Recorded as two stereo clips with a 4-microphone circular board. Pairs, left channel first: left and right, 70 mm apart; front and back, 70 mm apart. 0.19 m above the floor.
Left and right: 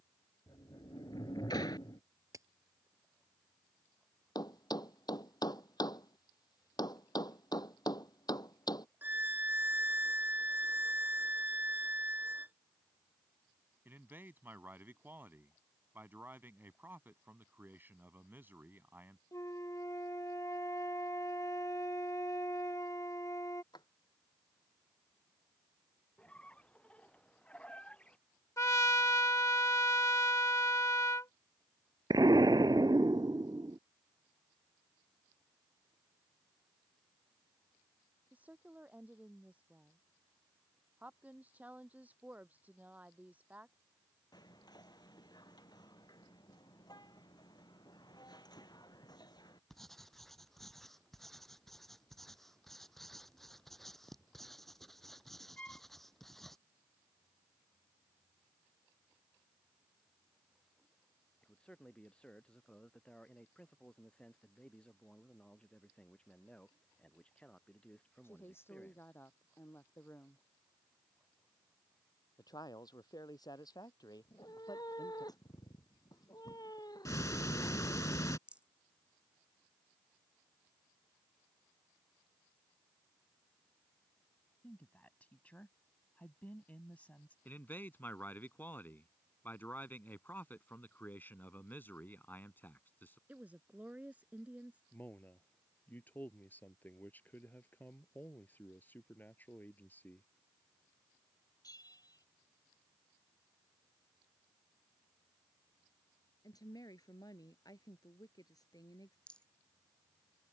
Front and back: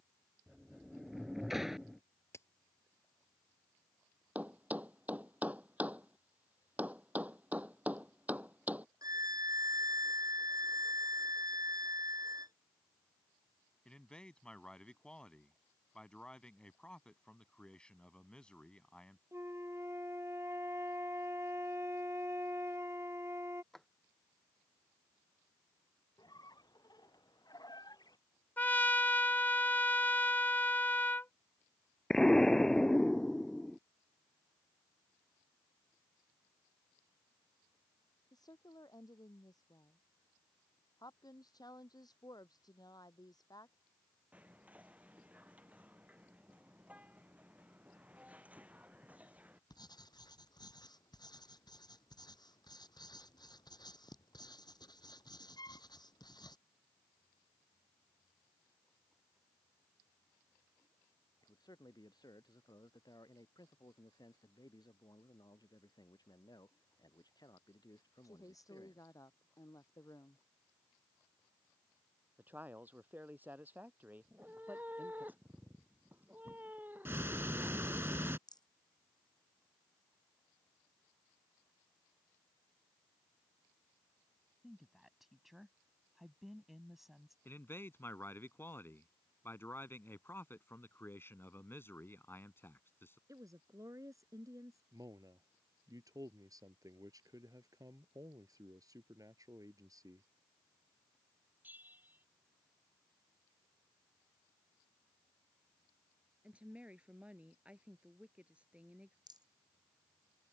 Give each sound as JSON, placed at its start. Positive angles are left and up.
{"t": 0.5, "sound": "a sliding door", "azimuth_deg": 95}
{"t": 2.3, "sound": "a crack", "azimuth_deg": -50}
{"t": 4.3, "sound": "a thud", "azimuth_deg": 110}
{"t": 9.0, "sound": "a violin", "azimuth_deg": -155}
{"t": 13.8, "sound": "a man speaking", "azimuth_deg": -65}
{"t": 19.3, "sound": "a flute", "azimuth_deg": 130}
{"t": 23.7, "sound": "a drawer", "azimuth_deg": 85}
{"t": 26.2, "sound": "a squeak", "azimuth_deg": 15}
{"t": 28.6, "sound": "a trumpet", "azimuth_deg": 55}
{"t": 32.1, "sound": "an explosion", "azimuth_deg": -85}
{"t": 38.3, "sound": "a woman speaking", "azimuth_deg": -20}
{"t": 44.3, "sound": "whispering", "azimuth_deg": 110}
{"t": 49.7, "sound": "writing", "azimuth_deg": 5}
{"t": 55.6, "sound": "a violin", "azimuth_deg": 20}
{"t": 61.4, "sound": "a man speaking", "azimuth_deg": 15}
{"t": 68.2, "sound": "a woman speaking", "azimuth_deg": 35}
{"t": 72.4, "sound": "a man speaking", "azimuth_deg": 115}
{"t": 74.2, "sound": "a cat meowing", "azimuth_deg": 115}
{"t": 77.0, "sound": "ticking", "azimuth_deg": 125}
{"t": 78.5, "sound": "a rattle", "azimuth_deg": -15}
{"t": 84.6, "sound": "a woman speaking", "azimuth_deg": 95}
{"t": 87.5, "sound": "a man speaking", "azimuth_deg": 40}
{"t": 93.3, "sound": "a woman speaking", "azimuth_deg": -155}
{"t": 94.9, "sound": "a man speaking", "azimuth_deg": 155}
{"t": 101.6, "sound": "a bell", "azimuth_deg": 115}
{"t": 106.4, "sound": "a woman speaking", "azimuth_deg": 110}
{"t": 109.3, "sound": "a rattle", "azimuth_deg": 165}